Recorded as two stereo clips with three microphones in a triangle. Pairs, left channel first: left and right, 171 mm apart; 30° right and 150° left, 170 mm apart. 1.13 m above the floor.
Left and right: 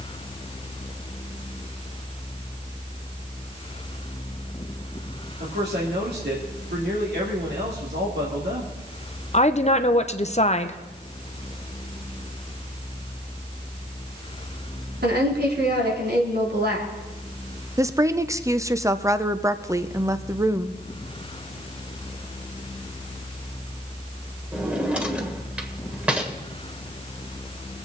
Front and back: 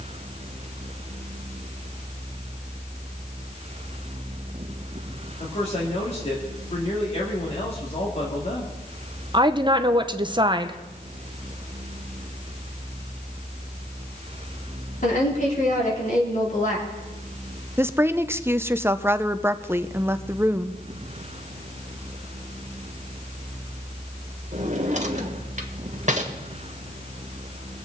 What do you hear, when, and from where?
5.4 s a man speaking: 85° right, 2 m
9.3 s a woman speaking: 105° left, 0.7 m
15.0 s a woman speaking: 70° right, 3 m
17.8 s a woman speaking: 145° right, 0.5 m
24.5 s a drawer: 170° right, 1.3 m